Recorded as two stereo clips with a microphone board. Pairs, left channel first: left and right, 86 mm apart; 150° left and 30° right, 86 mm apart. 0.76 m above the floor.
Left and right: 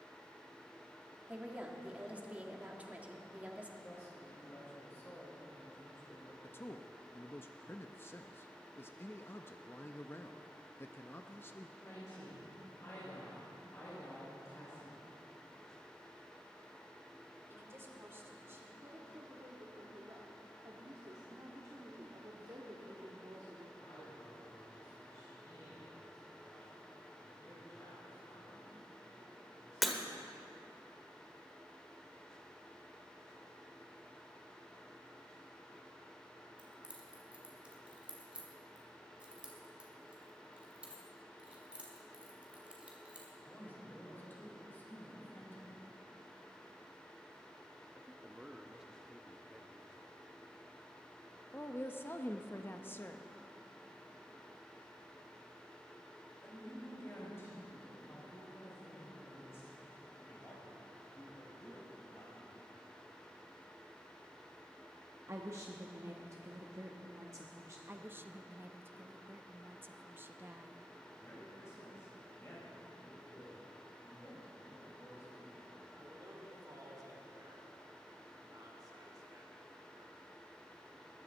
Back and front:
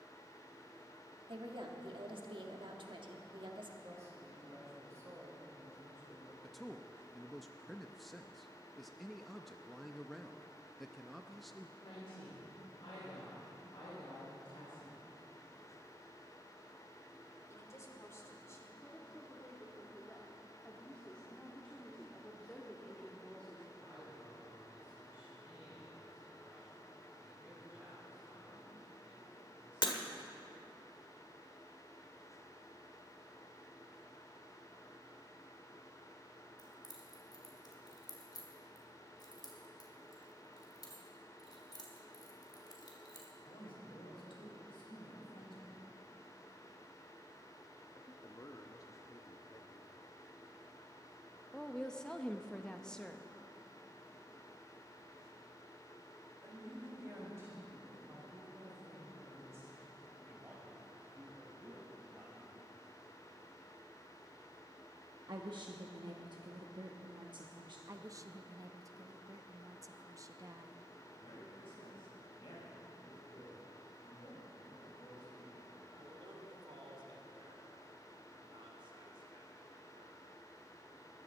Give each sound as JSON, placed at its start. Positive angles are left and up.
{"t": 1.3, "sound": "a woman speaking", "azimuth_deg": -20, "distance_m": 1.6}
{"t": 3.8, "sound": "a man speaking", "azimuth_deg": 30, "distance_m": 4.5}
{"t": 6.4, "sound": "a man speaking", "azimuth_deg": 65, "distance_m": 0.5}
{"t": 11.8, "sound": "a woman speaking", "azimuth_deg": 145, "distance_m": 3.5}
{"t": 17.5, "sound": "a woman speaking", "azimuth_deg": -150, "distance_m": 2.0}
{"t": 18.8, "sound": "a woman speaking", "azimuth_deg": -135, "distance_m": 1.5}
{"t": 23.8, "sound": "a man speaking", "azimuth_deg": 35, "distance_m": 5.0}
{"t": 29.8, "sound": "breaking glass", "azimuth_deg": 180, "distance_m": 1.4}
{"t": 36.6, "sound": "keys jangling", "azimuth_deg": -170, "distance_m": 2.5}
{"t": 43.4, "sound": "a man speaking", "azimuth_deg": 155, "distance_m": 4.0}
{"t": 47.9, "sound": "a man speaking", "azimuth_deg": -170, "distance_m": 0.7}
{"t": 51.5, "sound": "a woman speaking", "azimuth_deg": 80, "distance_m": 0.7}
{"t": 56.4, "sound": "a woman speaking", "azimuth_deg": 30, "distance_m": 4.0}
{"t": 60.3, "sound": "a man speaking", "azimuth_deg": 35, "distance_m": 5.0}
{"t": 65.3, "sound": "a woman speaking", "azimuth_deg": -45, "distance_m": 0.9}
{"t": 67.9, "sound": "a woman speaking", "azimuth_deg": -45, "distance_m": 0.6}
{"t": 71.2, "sound": "a man speaking", "azimuth_deg": 145, "distance_m": 6.0}
{"t": 76.0, "sound": "a man speaking", "azimuth_deg": -50, "distance_m": 3.0}